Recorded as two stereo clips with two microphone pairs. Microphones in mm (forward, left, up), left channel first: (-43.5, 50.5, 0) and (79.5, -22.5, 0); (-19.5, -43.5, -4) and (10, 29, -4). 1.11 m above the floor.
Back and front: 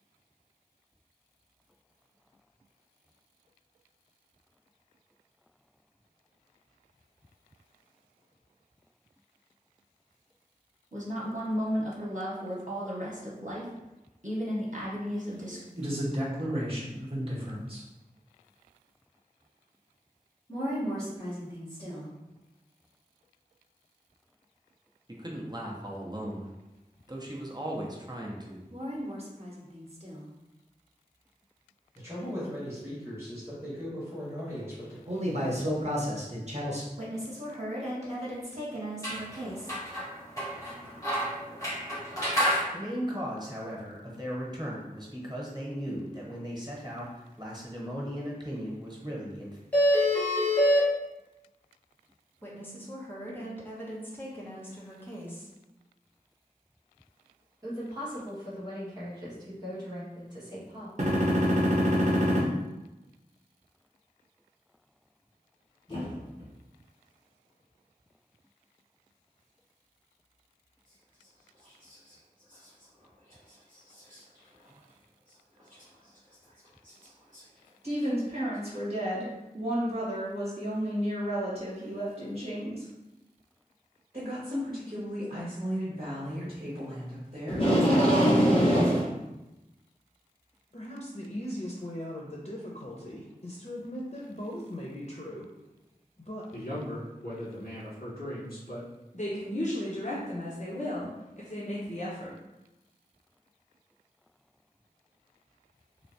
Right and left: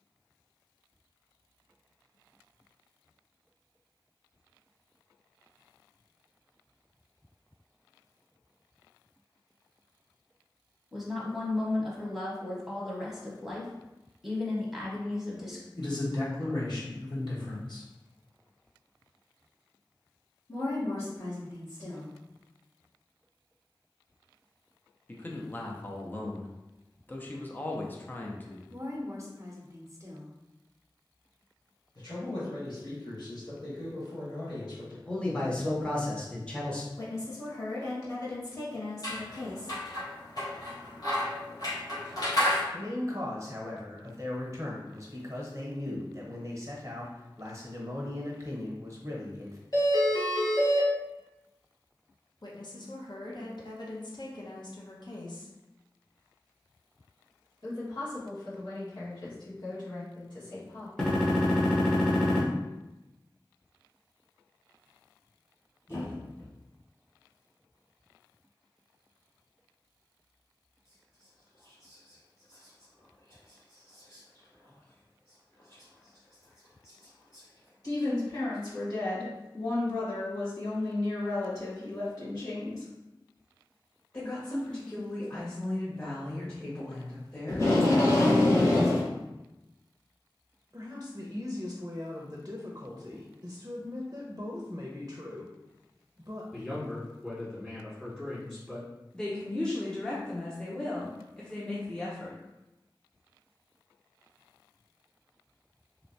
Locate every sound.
10.9 s a woman speaking: 20° right, 1.0 m
15.8 s a man speaking: 80° right, 1.3 m
20.5 s a woman speaking: 150° right, 1.2 m
25.1 s a man speaking: 65° right, 0.5 m
28.7 s a woman speaking: 15° left, 0.6 m
31.9 s a man speaking: 100° right, 1.4 m
35.1 s a man speaking: 40° right, 0.9 m
37.0 s a woman speaking: 65° right, 1.5 m
39.0 s scissors: 145° right, 1.3 m
42.7 s a man speaking: 25° left, 0.9 m
49.7 s a doorbell: 135° right, 1.2 m
52.4 s a woman speaking: 135° right, 0.9 m
57.6 s a woman speaking: 90° right, 1.6 m
61.0 s a gunshot: 35° right, 0.8 m
65.9 s a thud: 160° right, 1.4 m
70.8 s whispering: 65° right, 1.9 m
77.8 s a woman speaking: 75° right, 1.6 m
84.1 s a woman speaking: 60° right, 1.1 m
87.5 s tape being pulled: 160° right, 0.9 m
90.7 s a woman speaking: 120° left, 0.5 m
96.5 s a man speaking: 165° left, 1.6 m
99.1 s a woman speaking: 170° left, 0.7 m